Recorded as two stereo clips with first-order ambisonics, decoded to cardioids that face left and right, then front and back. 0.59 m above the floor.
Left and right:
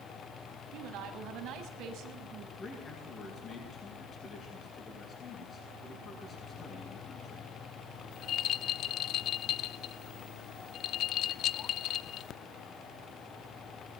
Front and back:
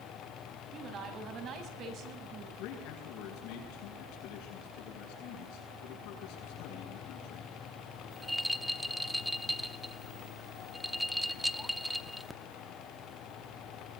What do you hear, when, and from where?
0.7 s a woman speaking: 125° right, 4.5 m; by 2.5 s 135° right, 4.5 m
2.6 s a man speaking: 25° left, 7 m
8.1 s a rattle: 90° left, 0.6 m